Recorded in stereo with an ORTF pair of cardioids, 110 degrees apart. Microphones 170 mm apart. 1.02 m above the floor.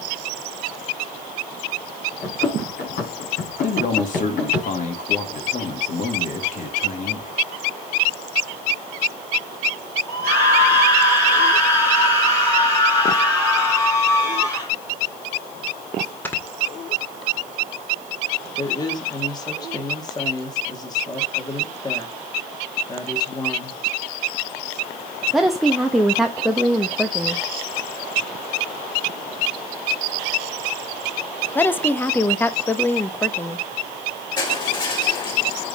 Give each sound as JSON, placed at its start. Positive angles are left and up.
{"t": 2.2, "sound": "running footsteps", "azimuth_deg": 60, "distance_m": 4.5}
{"t": 3.6, "sound": "a man speaking", "azimuth_deg": 50, "distance_m": 2.0}
{"t": 10.1, "sound": "a scream", "azimuth_deg": 20, "distance_m": 2.5}
{"t": 16.2, "sound": "snoring", "azimuth_deg": 10, "distance_m": 1.6}
{"t": 18.6, "sound": "a woman speaking", "azimuth_deg": 25, "distance_m": 2.0}
{"t": 25.3, "sound": "a woman speaking", "azimuth_deg": 0, "distance_m": 0.8}
{"t": 31.6, "sound": "a woman speaking", "azimuth_deg": 10, "distance_m": 0.8}
{"t": 34.4, "sound": "crushing", "azimuth_deg": 25, "distance_m": 5.0}